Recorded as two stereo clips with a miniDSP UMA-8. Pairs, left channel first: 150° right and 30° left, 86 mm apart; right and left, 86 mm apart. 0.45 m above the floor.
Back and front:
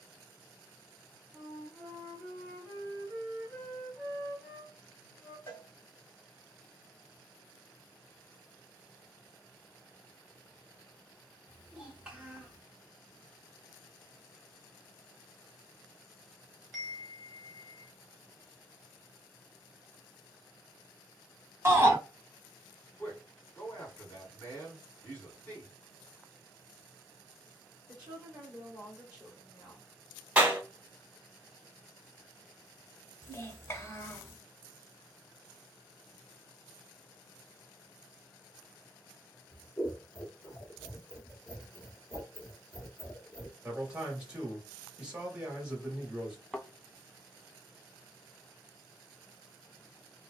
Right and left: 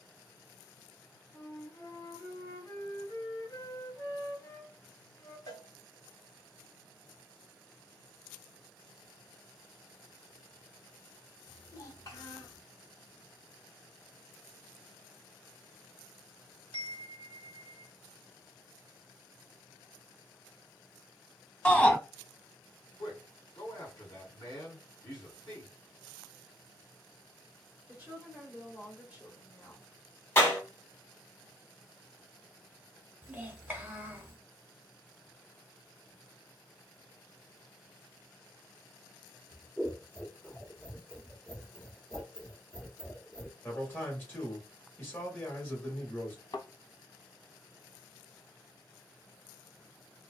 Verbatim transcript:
Quick, go after that man. He's a thief. The children are no longer children now. Several times, too, he saw the eyes of the Negroes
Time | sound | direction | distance
1.3 | a flute | 80° right | 1.1 m
5.5 | a cowbell | 110° right | 1.3 m
11.5 | a child speaking | 45° right | 1.2 m
16.7 | a chime | 55° right | 1.0 m
21.6 | a shout | 20° right | 1.1 m
23.0 | a man speaking | 90° right | 1.7 m
27.9 | a woman speaking | 50° left | 1.2 m
30.4 | a clap | 35° right | 1.3 m
33.2 | a child speaking | 155° left | 0.9 m
39.5 | scissors | 170° right | 0.8 m
43.6 | a man speaking | 40° right | 1.3 m
46.5 | a thud | 75° right | 0.5 m